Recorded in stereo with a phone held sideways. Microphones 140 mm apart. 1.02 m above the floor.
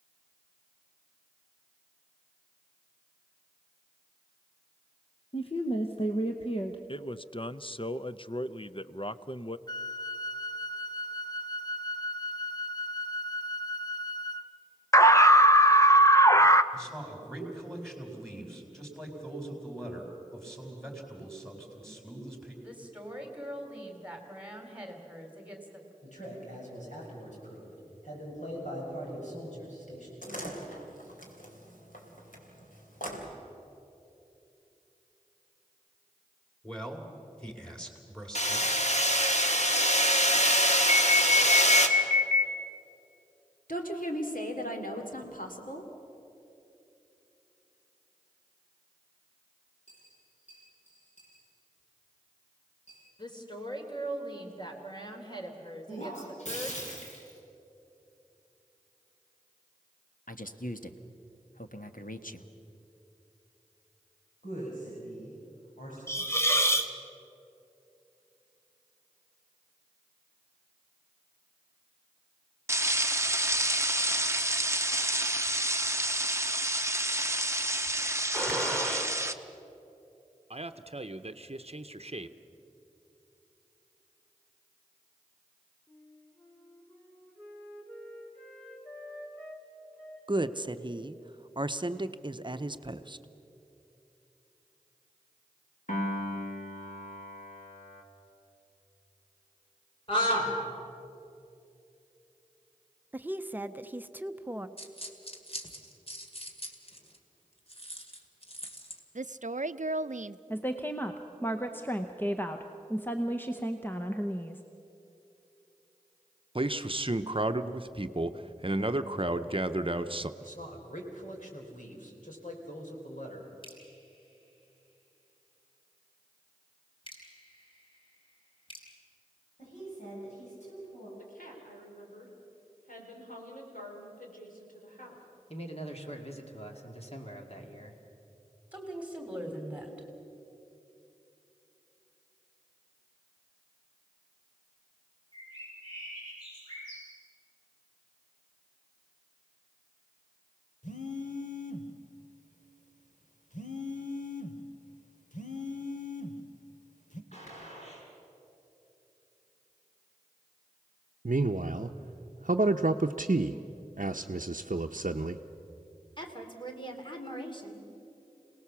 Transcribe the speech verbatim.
In a few minutes they reappeared. It was done so adroitly that Rocklin would... I saw a great collection of leaves, just like those of the letter, of some vegetable substance smooth as paper. The Story Girl leaned that brown head of hers against the... The trick, as was afterwards proved, had been played by a party of soldiers stationed... Well, he asked brusquely. Don't you hear me say that I know it's not possible? The Story Girl leaned that brown head of hers against the bird. I just used it, hoping I could reach you. Good, said he. Our... I have to tell you that she has changed her shape. Good, said he. Our syndic is at his post. Ah! But he said that he's too poor. The Story Girl leaned. As they came up, Margaret's strength gave out, and suddenly she sank down on her knees. The place was soon crowded with people, and another crowd gathered outside. I saw a great collection of leaves, just like those of the letter. But he said that he's too poor. The cat, I remembered, had been hung in a garden adjacent to the house. He made another short visit to us in December of that year. Something simpler than that. Meanwhile, how about a drop of tea? Asked Missus Phillips suddenly. Efforts worthy of admiration.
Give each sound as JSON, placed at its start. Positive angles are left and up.
{"t": 5.3, "sound": "a woman speaking", "side_deg": 45, "distance_m": 1.0}
{"t": 6.9, "sound": "a man speaking", "side_deg": 40, "distance_m": 0.5}
{"t": 9.7, "sound": "a flute", "side_deg": 30, "distance_m": 0.7}
{"t": 14.9, "sound": "a scream", "side_deg": 20, "distance_m": 0.8}
{"t": 16.7, "sound": "a man speaking", "side_deg": 5, "distance_m": 4.0}
{"t": 22.6, "sound": "a woman speaking", "side_deg": -10, "distance_m": 3.0}
{"t": 26.0, "sound": "a man speaking", "side_deg": 60, "distance_m": 7.5}
{"t": 30.2, "sound": "a door slam", "side_deg": 75, "distance_m": 3.5}
{"t": 36.6, "sound": "a man speaking", "side_deg": 5, "distance_m": 3.0}
{"t": 38.4, "sound": "hammering", "side_deg": 55, "distance_m": 1.6}
{"t": 40.9, "sound": "an alarm", "side_deg": -10, "distance_m": 3.5}
{"t": 43.7, "sound": "a woman speaking", "side_deg": 85, "distance_m": 2.5}
{"t": 49.9, "sound": "a dropped coin", "side_deg": 55, "distance_m": 9.5}
{"t": 53.2, "sound": "a woman speaking", "side_deg": 30, "distance_m": 3.0}
{"t": 55.9, "sound": "breaking glass", "side_deg": 55, "distance_m": 5.5}
{"t": 60.3, "sound": "a man speaking", "side_deg": 80, "distance_m": 1.2}
{"t": 64.4, "sound": "a woman speaking", "side_deg": 70, "distance_m": 5.5}
{"t": 66.1, "sound": "a hiss", "side_deg": 20, "distance_m": 1.3}
{"t": 72.7, "sound": "frying", "side_deg": -20, "distance_m": 0.8}
{"t": 78.3, "sound": "a gunshot", "side_deg": 5, "distance_m": 4.0}
{"t": 80.5, "sound": "a man speaking", "side_deg": -45, "distance_m": 0.8}
{"t": 85.9, "sound": "a flute", "side_deg": 10, "distance_m": 3.0}
{"t": 90.3, "sound": "a woman speaking", "side_deg": -35, "distance_m": 0.7}
{"t": 95.9, "sound": "a piano", "side_deg": 65, "distance_m": 2.0}
{"t": 100.1, "sound": "a scream", "side_deg": 40, "distance_m": 5.0}
{"t": 103.1, "sound": "a woman speaking", "side_deg": -15, "distance_m": 0.7}
{"t": 104.8, "sound": "a dropped coin", "side_deg": 45, "distance_m": 1.9}
{"t": 109.2, "sound": "a woman speaking", "side_deg": -65, "distance_m": 0.5}
{"t": 110.5, "sound": "a woman speaking", "side_deg": 15, "distance_m": 0.8}
{"t": 116.5, "sound": "a man speaking", "side_deg": -40, "distance_m": 0.7}
{"t": 120.4, "sound": "a man speaking", "side_deg": 70, "distance_m": 4.0}
{"t": 123.6, "sound": "dripping", "side_deg": 40, "distance_m": 5.5}
{"t": 129.6, "sound": "a woman speaking", "side_deg": 55, "distance_m": 8.5}
{"t": 131.2, "sound": "a woman speaking", "side_deg": 80, "distance_m": 4.5}
{"t": 135.5, "sound": "a man speaking", "side_deg": 45, "distance_m": 2.0}
{"t": 138.7, "sound": "a woman speaking", "side_deg": -10, "distance_m": 3.0}
{"t": 145.3, "sound": "a bird", "side_deg": 30, "distance_m": 9.0}
{"t": 150.8, "sound": "a phone buzzing", "side_deg": 65, "distance_m": 1.2}
{"t": 157.3, "sound": "a gunshot", "side_deg": 55, "distance_m": 6.5}
{"t": 161.2, "sound": "a man speaking", "side_deg": -65, "distance_m": 0.6}
{"t": 166.2, "sound": "a woman speaking", "side_deg": 35, "distance_m": 2.5}